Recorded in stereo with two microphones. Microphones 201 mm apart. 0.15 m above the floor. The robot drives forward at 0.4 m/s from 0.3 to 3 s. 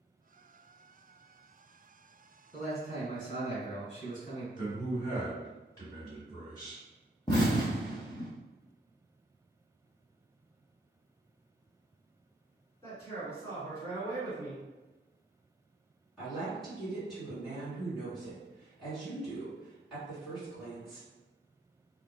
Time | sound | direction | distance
2.5 | a man speaking | 30° left (ahead or behind) | 1.3 m
4.6 | a man speaking | 20° left (ahead or behind) | 1.6 m
7.3 | an explosion | 20° left (ahead or behind) | 0.9 m
12.8 | a man speaking | 15° left (ahead or behind) | 1.6 m
16.2 | a woman speaking | centre (ahead or behind) | 1.8 m